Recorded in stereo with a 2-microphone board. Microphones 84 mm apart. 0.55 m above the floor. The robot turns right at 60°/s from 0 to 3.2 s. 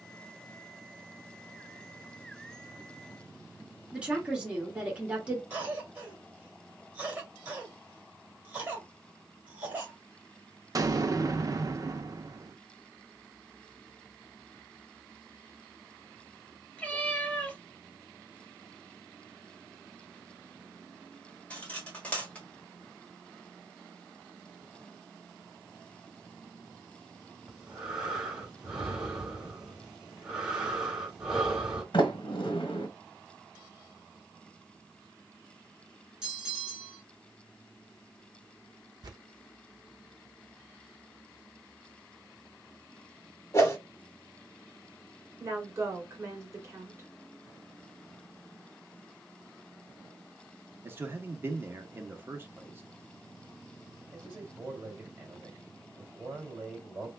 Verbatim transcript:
The trackers knew that it conducted Now go, commanded the Count. As to having been there in the first place. This is a four-legged animal, with one leg lumped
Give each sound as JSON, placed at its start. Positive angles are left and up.
{"t": 3.9, "sound": "a woman speaking", "side_deg": -15, "distance_m": 1.9}
{"t": 5.5, "sound": "a cough", "side_deg": -20, "distance_m": 2.0}
{"t": 10.8, "sound": "an explosion", "side_deg": -40, "distance_m": 0.6}
{"t": 16.8, "sound": "a cat meowing", "side_deg": 15, "distance_m": 2.0}
{"t": 21.5, "sound": "cutlery clinking", "side_deg": 20, "distance_m": 1.5}
{"t": 27.5, "sound": "breathing", "side_deg": -10, "distance_m": 1.4}
{"t": 31.9, "sound": "a sliding door", "side_deg": 80, "distance_m": 0.9}
{"t": 36.2, "sound": "a bell", "side_deg": -10, "distance_m": 1.5}
{"t": 39.0, "sound": "tearing paper", "side_deg": -50, "distance_m": 0.8}
{"t": 43.5, "sound": "a whoosh", "side_deg": 35, "distance_m": 1.1}
{"t": 45.4, "sound": "a woman speaking", "side_deg": -35, "distance_m": 2.0}
{"t": 50.8, "sound": "a man speaking", "side_deg": -25, "distance_m": 0.9}
{"t": 54.1, "sound": "a man speaking", "side_deg": -20, "distance_m": 2.0}